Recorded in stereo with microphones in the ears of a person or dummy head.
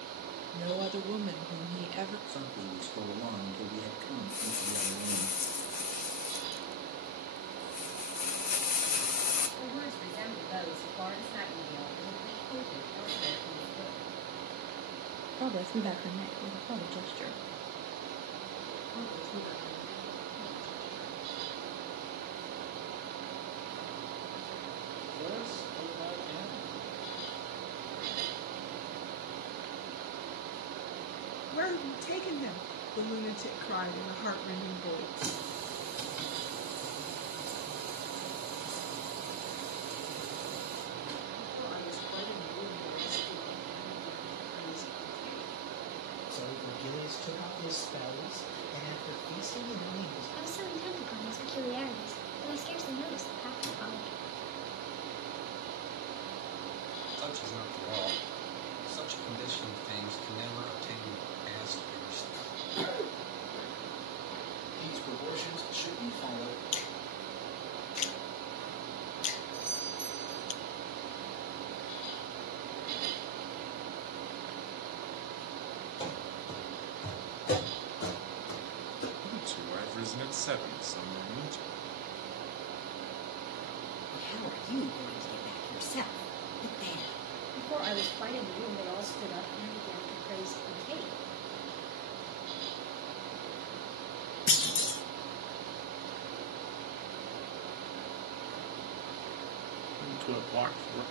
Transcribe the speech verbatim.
no other woman whom he ever... Something was still along until we had come into the other room. The words resembled those of Florence Nightingale that had been quoted elsewhere in the book. Barbara threw back her neck with a haughty gesture. Barbara threw back her neck. First, what about Anne? Where have you taken him? The lunatic cried in a heart-rending voice. Well, I was quite a new and rescued I was okay. So Virgilius took off his spells, and after feasting and eating his... I was so intent upon his peculiarities that I scarcely noticed the path he followed. Such is not the law. Such a condition of things can never obtain as finished. These proportions should be followed. Two, I've risen at seven some moment. How are you going to get back yourself? But there. Before I was quite in the room, they all stood up and began to praise the cake. Two o'clock for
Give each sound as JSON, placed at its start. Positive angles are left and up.
{"t": 0.5, "sound": "a woman speaking", "side_deg": -40, "distance_m": 1.0}
{"t": 2.3, "sound": "a man speaking", "side_deg": -55, "distance_m": 1.6}
{"t": 4.3, "sound": "crumpling", "side_deg": 50, "distance_m": 0.7}
{"t": 9.6, "sound": "a woman speaking", "side_deg": -10, "distance_m": 4.5}
{"t": 15.4, "sound": "a woman speaking", "side_deg": -30, "distance_m": 0.8}
{"t": 18.9, "sound": "a woman speaking", "side_deg": 80, "distance_m": 5.0}
{"t": 25.0, "sound": "a man speaking", "side_deg": -30, "distance_m": 1.5}
{"t": 31.5, "sound": "a woman speaking", "side_deg": 45, "distance_m": 0.6}
{"t": 35.2, "sound": "a running tap", "side_deg": -10, "distance_m": 3.5}
{"t": 41.4, "sound": "a woman speaking", "side_deg": 75, "distance_m": 2.5}
{"t": 46.3, "sound": "a man speaking", "side_deg": 40, "distance_m": 4.5}
{"t": 50.4, "sound": "a woman speaking", "side_deg": 5, "distance_m": 1.7}
{"t": 53.6, "sound": "a cupboard door", "side_deg": 35, "distance_m": 2.5}
{"t": 57.2, "sound": "a man speaking", "side_deg": -15, "distance_m": 3.0}
{"t": 62.3, "sound": "running footsteps", "side_deg": 15, "distance_m": 2.0}
{"t": 64.8, "sound": "a man speaking", "side_deg": 35, "distance_m": 5.0}
{"t": 66.7, "sound": "a finger snap", "side_deg": 40, "distance_m": 0.6}
{"t": 69.5, "sound": "a doorbell", "side_deg": 15, "distance_m": 4.5}
{"t": 76.0, "sound": "running footsteps", "side_deg": 25, "distance_m": 2.0}
{"t": 79.2, "sound": "a man speaking", "side_deg": -60, "distance_m": 1.0}
{"t": 84.1, "sound": "a woman speaking", "side_deg": 45, "distance_m": 1.6}
{"t": 87.5, "sound": "a woman speaking", "side_deg": -10, "distance_m": 2.0}
{"t": 94.5, "sound": "a clunk", "side_deg": 60, "distance_m": 1.2}
{"t": 100.0, "sound": "a man speaking", "side_deg": -65, "distance_m": 1.0}